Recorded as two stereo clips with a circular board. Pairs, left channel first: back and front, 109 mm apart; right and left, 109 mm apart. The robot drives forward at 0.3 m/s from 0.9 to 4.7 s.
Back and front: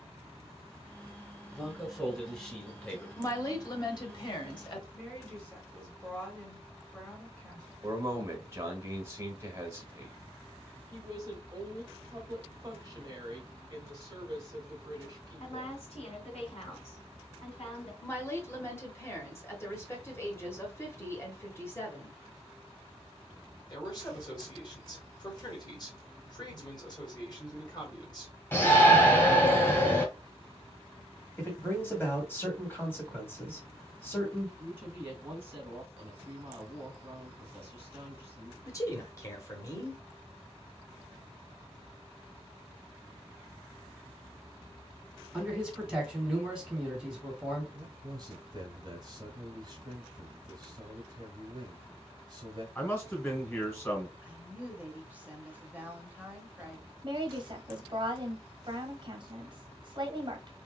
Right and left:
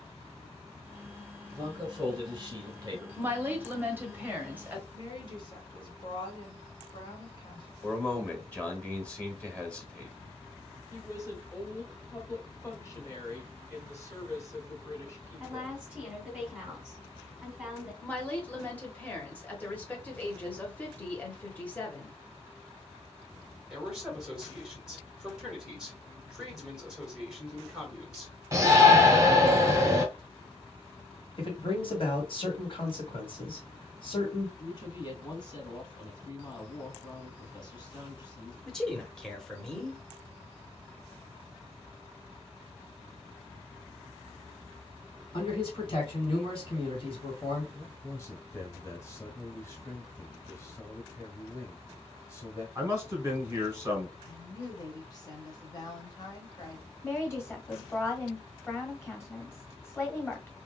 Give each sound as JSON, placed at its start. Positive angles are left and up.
{"t": 1.5, "sound": "a man speaking", "azimuth_deg": 80, "distance_m": 1.5}
{"t": 3.2, "sound": "a woman speaking", "azimuth_deg": 145, "distance_m": 1.0}
{"t": 4.9, "sound": "a woman speaking", "azimuth_deg": -100, "distance_m": 1.6}
{"t": 7.8, "sound": "a man speaking", "azimuth_deg": -25, "distance_m": 1.1}
{"t": 10.9, "sound": "a woman speaking", "azimuth_deg": -40, "distance_m": 1.2}
{"t": 15.4, "sound": "a woman speaking", "azimuth_deg": 170, "distance_m": 2.0}
{"t": 18.0, "sound": "a woman speaking", "azimuth_deg": -145, "distance_m": 1.1}
{"t": 23.7, "sound": "a man speaking", "azimuth_deg": 170, "distance_m": 1.9}
{"t": 28.5, "sound": "a shout", "azimuth_deg": 125, "distance_m": 1.1}
{"t": 31.4, "sound": "a man speaking", "azimuth_deg": -115, "distance_m": 1.5}
{"t": 34.6, "sound": "a woman speaking", "azimuth_deg": -65, "distance_m": 1.8}
{"t": 38.7, "sound": "a man speaking", "azimuth_deg": -170, "distance_m": 1.0}
{"t": 45.3, "sound": "a man speaking", "azimuth_deg": -80, "distance_m": 2.0}
{"t": 47.7, "sound": "a man speaking", "azimuth_deg": -35, "distance_m": 1.3}
{"t": 52.8, "sound": "a man speaking", "azimuth_deg": 130, "distance_m": 1.5}
{"t": 54.2, "sound": "a woman speaking", "azimuth_deg": -65, "distance_m": 1.2}
{"t": 57.0, "sound": "a woman speaking", "azimuth_deg": -30, "distance_m": 1.4}